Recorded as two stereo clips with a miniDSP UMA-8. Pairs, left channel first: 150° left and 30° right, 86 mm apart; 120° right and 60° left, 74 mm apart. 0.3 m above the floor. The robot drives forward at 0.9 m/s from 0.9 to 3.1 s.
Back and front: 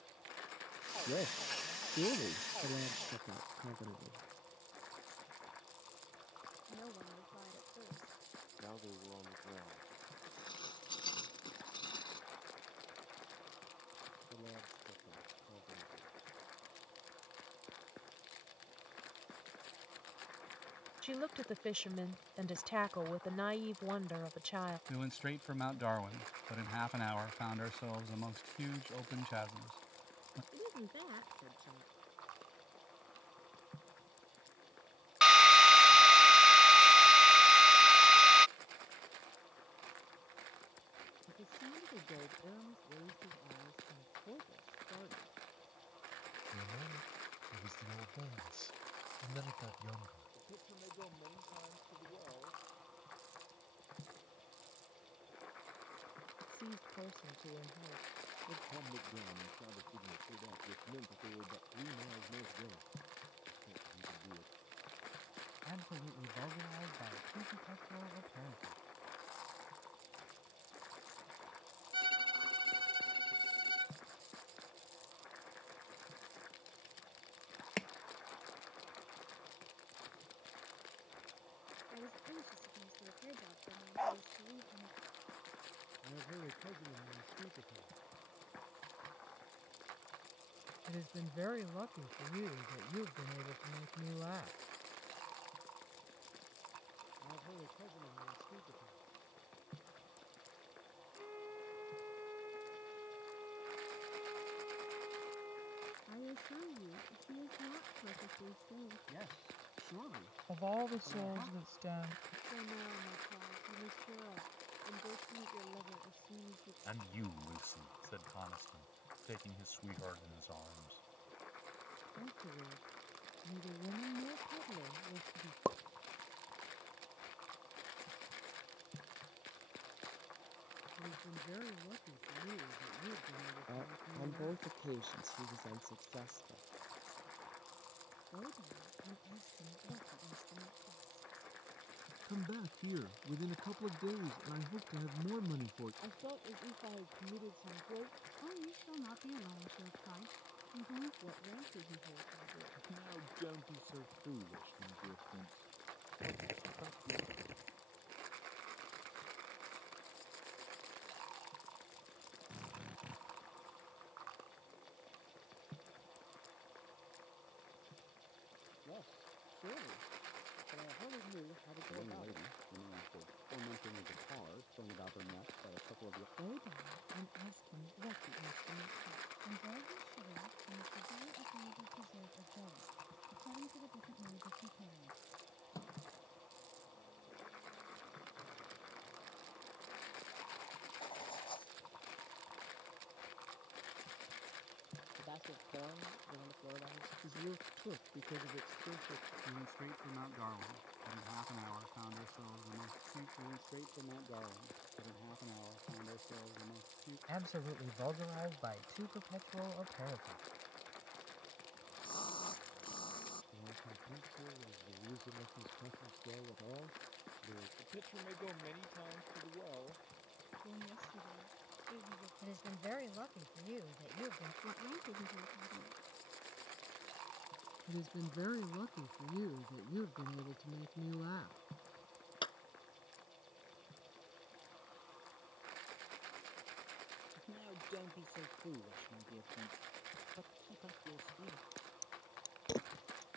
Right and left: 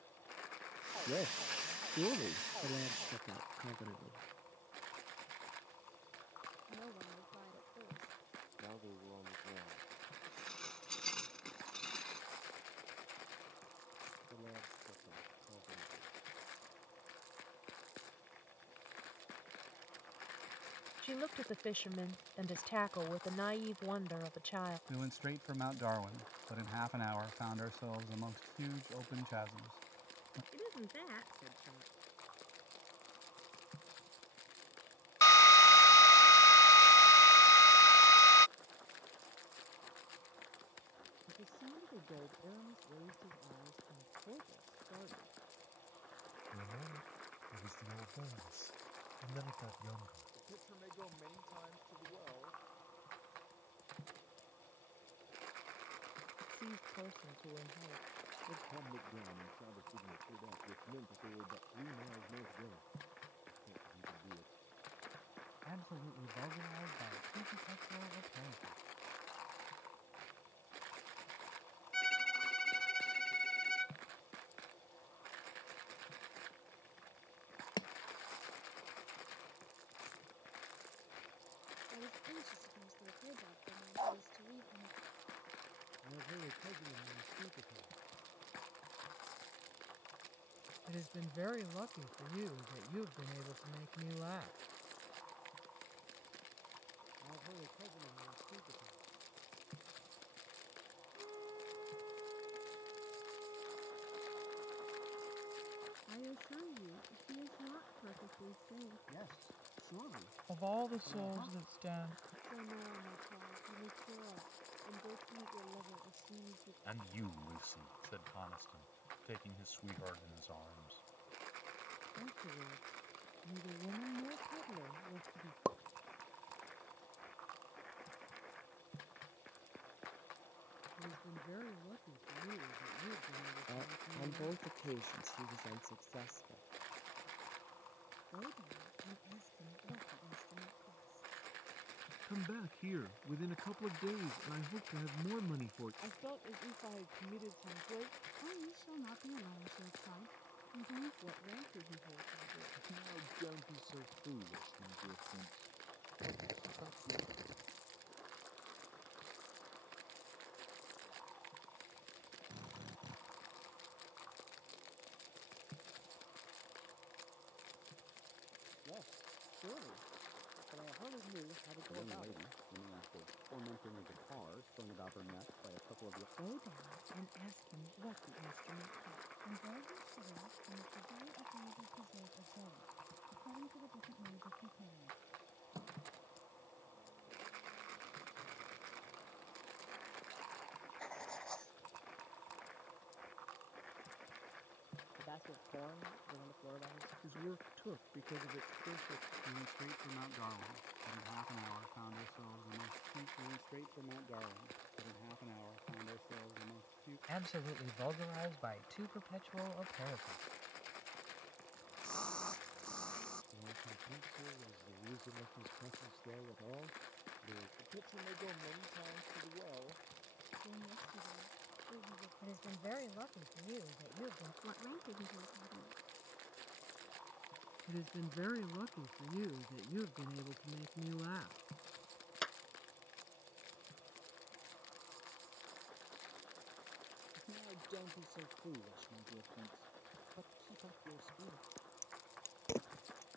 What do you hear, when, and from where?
1.1 s a man speaking: 165° left
2.6 s a man speaking: 40° right; by 4.2 s 45° right
6.7 s a woman speaking: 100° left
8.6 s a man speaking: 65° left
10.3 s dishes clattering: 160° left
14.3 s a man speaking: 110° left
21.0 s a woman speaking: 95° right
24.9 s a man speaking: 65° left
30.5 s a woman speaking: 55° right
35.2 s a drill: 110° right
41.3 s a woman speaking: 90° left
46.5 s a man speaking: 135° right
50.4 s a man speaking: 150° left
56.4 s a woman speaking: 170° left
58.7 s a man speaking: 30° left
65.7 s a man speaking: 20° left
71.9 s a violin: 40° right
77.8 s chopping: 125° right
81.9 s a woman speaking: 35° left
84.0 s a dog barking: 60° left
86.0 s a man speaking: 75° left
90.9 s a woman speaking: 10° left
97.2 s a man speaking: 105° left
101.1 s a violin: 35° left
106.0 s a woman speaking: 170° right
109.1 s a man speaking: 115° right
110.5 s a woman speaking: 5° left
112.5 s a woman speaking: 75° left
116.8 s a man speaking: 165° right
122.2 s a woman speaking: 165° left
125.7 s a pop: 15° left
131.0 s a woman speaking: 155° right
133.7 s a woman speaking: 70° right
138.3 s a woman speaking: 105° left
142.3 s a man speaking: 10° right
146.0 s a woman speaking: 50° right
148.4 s a woman speaking: 140° right
151.2 s a woman speaking: 135° left
152.8 s a man speaking: 35° left
156.2 s crumpling: 30° left
162.5 s a drill: 45° left
168.8 s a man speaking: 145° left
171.9 s a man speaking: 165° left
176.4 s a woman speaking: 45° right
179.4 s a woman speaking: 60° left
185.7 s a microwave: 100° left
191.0 s writing: 160° left
195.2 s a man speaking: 65° right
197.2 s a man speaking: straight ahead
199.4 s a man speaking: 80° right
203.4 s a man speaking: 170° right
207.3 s a man speaking: 35° right
211.7 s a splash: 165° left
213.5 s a man speaking: 160° left
217.8 s a man speaking: 75° left
220.6 s a woman speaking: 55° left
222.4 s a woman speaking: 110° right
224.6 s a woman speaking: 80° right
227.9 s a woman speaking: straight behind
232.4 s a clap: 155° left
237.4 s a man speaking: 35° left
241.7 s a crack: 170° right